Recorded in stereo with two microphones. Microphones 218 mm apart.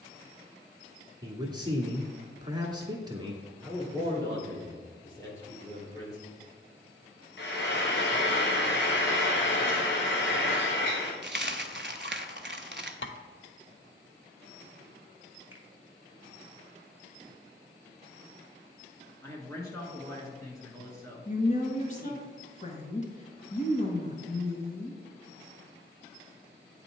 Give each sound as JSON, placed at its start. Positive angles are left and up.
{"t": 1.2, "sound": "a man speaking", "side_deg": -20, "distance_m": 1.2}
{"t": 3.6, "sound": "a man speaking", "side_deg": 15, "distance_m": 2.0}
{"t": 7.4, "sound": "frying", "side_deg": 60, "distance_m": 1.4}
{"t": 11.2, "sound": "a dropped coin", "side_deg": -55, "distance_m": 0.6}
{"t": 13.0, "sound": "tapping", "side_deg": 55, "distance_m": 0.6}
{"t": 15.5, "sound": "a finger snap", "side_deg": -10, "distance_m": 1.0}
{"t": 19.2, "sound": "a man speaking", "side_deg": 15, "distance_m": 1.4}
{"t": 21.2, "sound": "a woman speaking", "side_deg": 35, "distance_m": 1.3}